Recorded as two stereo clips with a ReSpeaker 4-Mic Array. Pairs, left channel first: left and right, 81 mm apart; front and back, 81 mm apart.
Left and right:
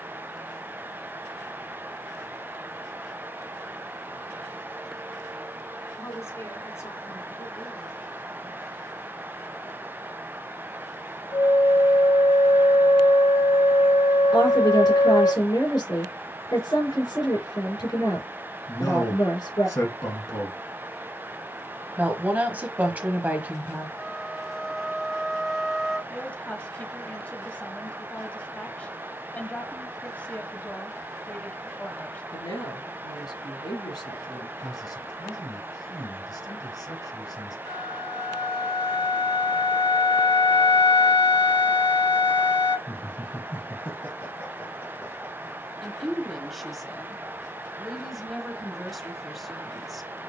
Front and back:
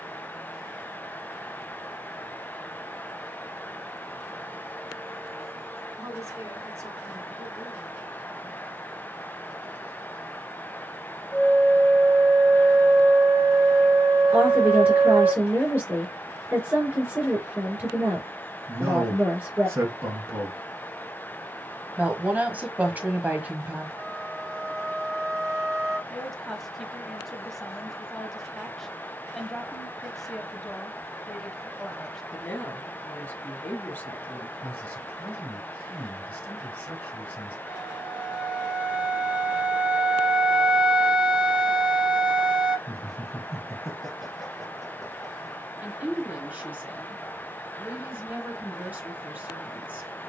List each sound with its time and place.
6.0 s a woman speaking: 135° left, 2.5 m
11.3 s a flute: 90° left, 4.5 m
14.3 s a woman speaking: 110° left, 4 m
18.7 s a man speaking: 125° left, 2 m
22.0 s a woman speaking: 135° right, 1.3 m
24.0 s a flute: 175° left, 1.7 m
26.1 s a woman speaking: 80° left, 0.9 m
32.3 s a woman speaking: 70° left, 3 m
34.6 s a man speaking: 70° left, 3 m
37.7 s a flute: 110° left, 1.7 m
42.9 s laughter: 85° left, 1.1 m
45.8 s a woman speaking: straight behind, 1.4 m